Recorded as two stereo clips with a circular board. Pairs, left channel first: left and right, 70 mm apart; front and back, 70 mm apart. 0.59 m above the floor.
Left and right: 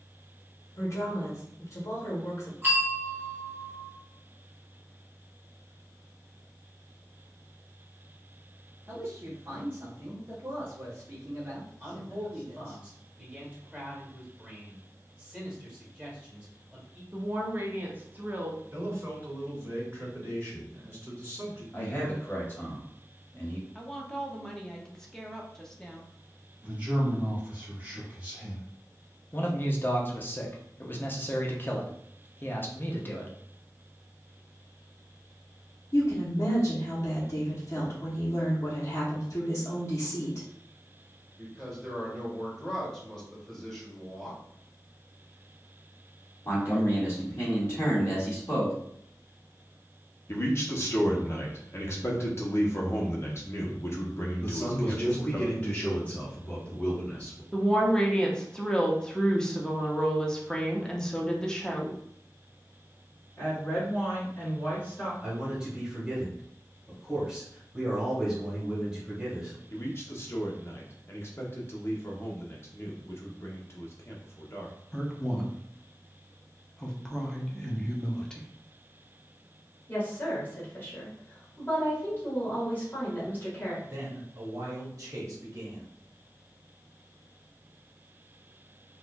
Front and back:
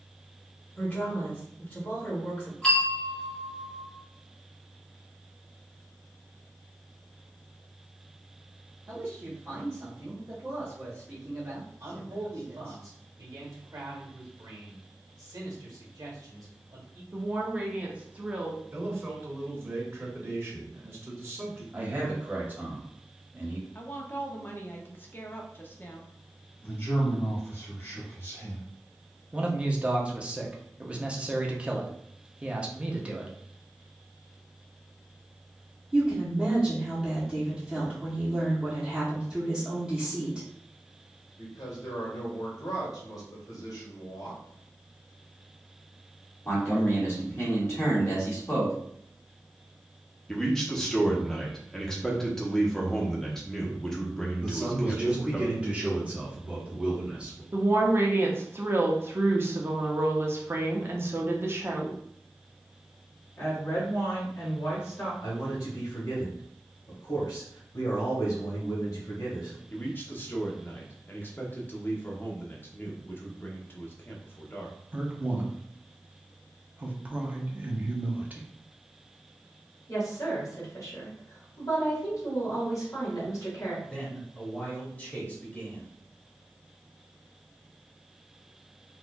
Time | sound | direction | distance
0.8 | a woman speaking | 55° left | 1.7 m
2.6 | a bell | 70° right | 1.4 m
8.9 | a man speaking | 130° right | 1.0 m
11.8 | a man speaking | 160° right | 1.8 m
17.1 | a woman speaking | 125° right | 0.8 m
18.7 | a man speaking | 130° right | 1.9 m
21.7 | a man speaking | 135° left | 1.3 m
23.8 | a woman speaking | 15° left | 0.7 m
26.6 | a man speaking | 25° right | 1.5 m
29.3 | a man speaking | 120° left | 0.6 m
35.9 | a woman speaking | 100° left | 0.9 m
41.4 | a man speaking | 10° left | 1.6 m
46.5 | a man speaking | 45° left | 1.9 m
50.3 | a man speaking | 80° left | 0.9 m
54.4 | a man speaking | 130° left | 1.2 m
57.5 | a woman speaking | 165° left | 0.7 m
63.4 | a woman speaking | 40° left | 1.8 m
65.2 | a man speaking | 10° right | 1.2 m
69.7 | a man speaking | 50° left | 0.8 m
74.9 | a man speaking | 165° left | 0.7 m
79.9 | a woman speaking | 30° left | 1.7 m
83.9 | a man speaking | 70° right | 1.0 m